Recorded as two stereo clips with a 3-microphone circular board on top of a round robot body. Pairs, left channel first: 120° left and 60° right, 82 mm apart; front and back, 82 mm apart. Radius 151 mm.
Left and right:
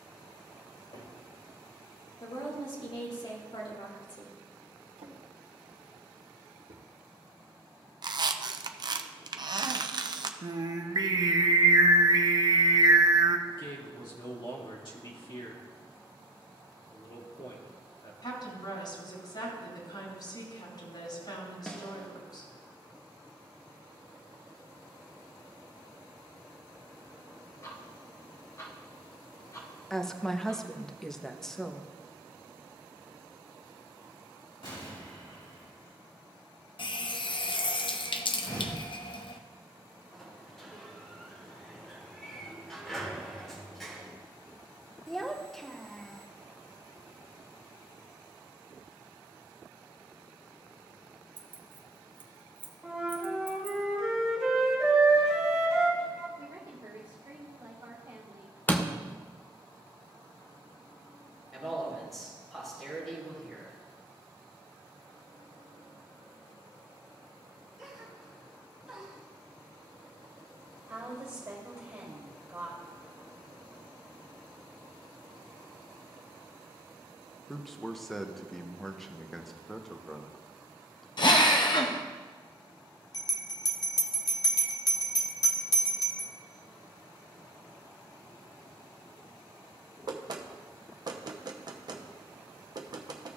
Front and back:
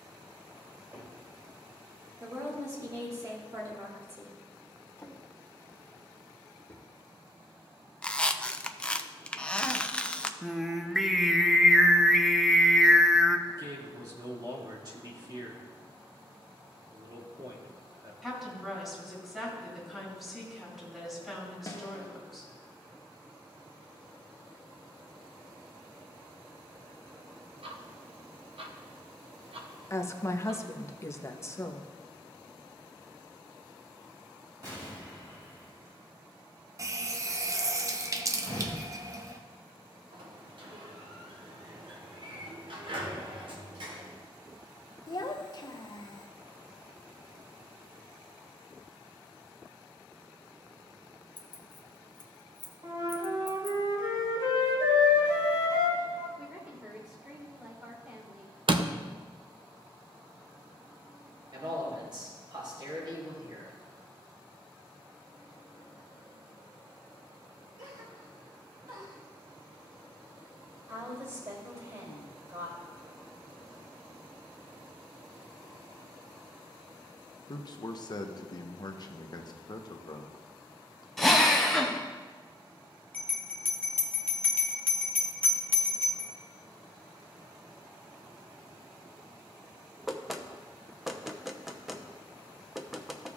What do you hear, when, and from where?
0.7 s a cupboard door: 115° left, 4 m
2.2 s a woman speaking: 130° left, 3 m
5.0 s a drawer: 65° right, 1.0 m
8.0 s a squeak: 75° right, 0.7 m
10.4 s singing: 95° right, 0.7 m
13.5 s a man speaking: 140° left, 2.5 m
18.2 s a woman speaking: 95° left, 3.5 m
21.7 s a snare drum: 45° left, 1.5 m
27.6 s ticking: 175° left, 0.9 m
29.9 s a woman speaking: 40° left, 0.9 m
34.6 s an explosion: 135° left, 3.5 m
36.8 s a running tap: 130° left, 0.7 m
38.4 s a thud: 145° left, 3.5 m
40.1 s a sliding door: 155° right, 1.2 m
45.1 s a child speaking: 35° left, 0.9 m
51.4 s keys jangling: 40° right, 1.0 m
52.8 s a flute: 145° right, 4 m
56.4 s a woman speaking: 120° right, 2.5 m
58.7 s a door slam: 170° right, 0.7 m
61.5 s a man speaking: 150° right, 4 m
67.8 s a gasp: 145° right, 2.5 m
70.9 s a woman speaking: 135° right, 4.5 m
77.5 s a man speaking: 35° left, 1.0 m
81.2 s a drill: 90° left, 0.7 m
83.1 s a bell: 75° left, 0.6 m
90.1 s knocking: 95° right, 0.9 m